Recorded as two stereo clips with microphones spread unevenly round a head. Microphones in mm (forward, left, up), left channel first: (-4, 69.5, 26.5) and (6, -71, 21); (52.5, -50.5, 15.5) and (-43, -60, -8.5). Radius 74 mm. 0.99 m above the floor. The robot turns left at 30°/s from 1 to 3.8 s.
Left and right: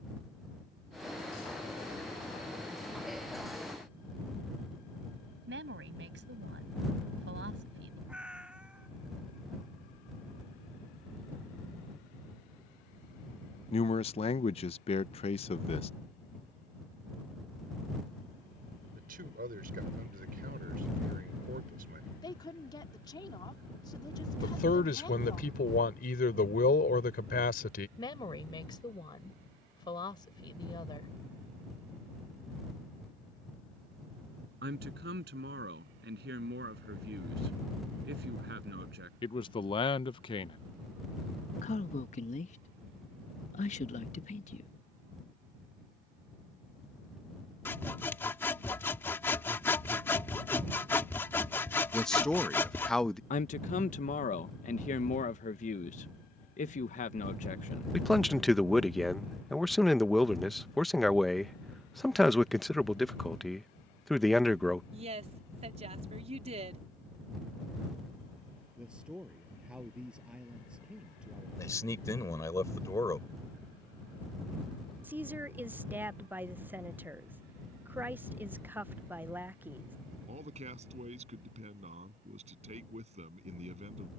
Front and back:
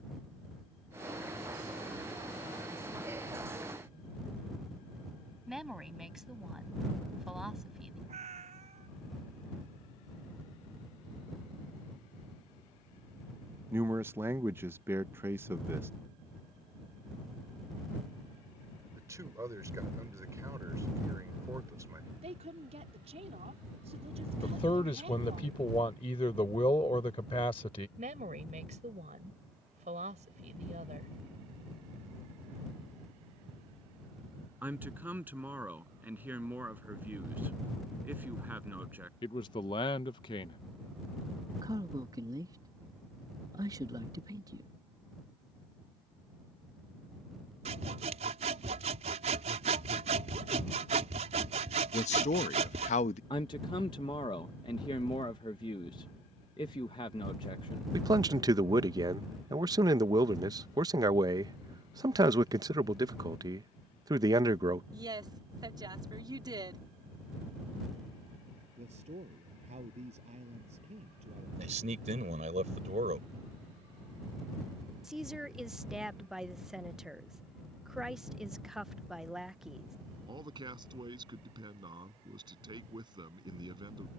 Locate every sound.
5.5 s a woman speaking: 85° right
8.1 s a cat meowing: 170° right
13.7 s a man speaking: 130° left
18.9 s a man speaking: 115° right
22.2 s a woman speaking: 155° left
24.4 s a man speaking: 65° left
28.0 s a woman speaking: 155° left
34.6 s a man speaking: 100° right
39.2 s a man speaking: 55° left
41.6 s a man speaking: 130° left
47.6 s sawing: 170° left
51.9 s a man speaking: 10° left
53.3 s a man speaking: 65° left
57.9 s a man speaking: 175° right
64.9 s a woman speaking: 130° right
68.8 s a man speaking: 170° right
71.6 s a man speaking: 165° left
75.0 s a woman speaking: 135° right
80.3 s a man speaking: 130° right